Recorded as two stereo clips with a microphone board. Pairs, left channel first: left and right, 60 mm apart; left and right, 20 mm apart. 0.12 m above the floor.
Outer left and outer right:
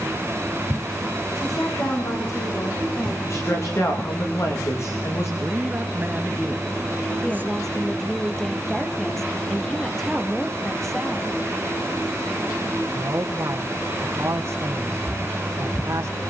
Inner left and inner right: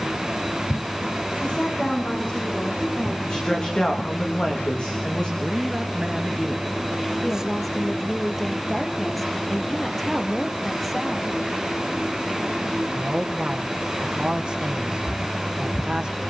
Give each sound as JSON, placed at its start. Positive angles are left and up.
{"t": 1.3, "sound": "a woman speaking", "side_deg": 70, "distance_m": 8.5}
{"t": 3.2, "sound": "a man speaking", "side_deg": 50, "distance_m": 9.5}
{"t": 5.4, "sound": "a man speaking", "side_deg": -30, "distance_m": 2.5}
{"t": 7.2, "sound": "a woman speaking", "side_deg": 5, "distance_m": 3.0}
{"t": 12.9, "sound": "a man speaking", "side_deg": -50, "distance_m": 4.0}